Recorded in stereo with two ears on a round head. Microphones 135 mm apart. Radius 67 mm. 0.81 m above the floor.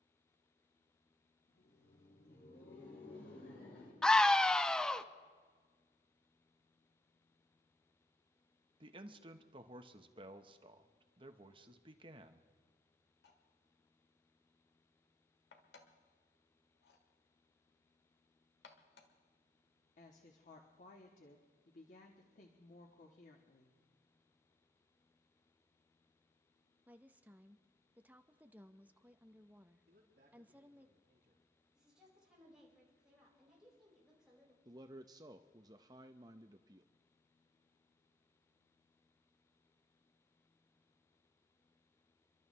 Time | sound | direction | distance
1.5 | laughter | 70° left (ahead or behind) | 3.5 m
4.0 | a scream | 5° left (ahead or behind) | 0.7 m
8.8 | a man speaking | 35° right (ahead or behind) | 0.9 m
13.2 | cutlery clinking | 75° left (ahead or behind) | 1.8 m
20.0 | a woman speaking | 55° left (ahead or behind) | 1.3 m
26.9 | a woman speaking | 10° right (ahead or behind) | 0.6 m
29.9 | a man speaking | 65° right (ahead or behind) | 5 m
31.8 | a woman speaking | 5° right (ahead or behind) | 4.5 m
34.6 | a man speaking | 25° right (ahead or behind) | 0.5 m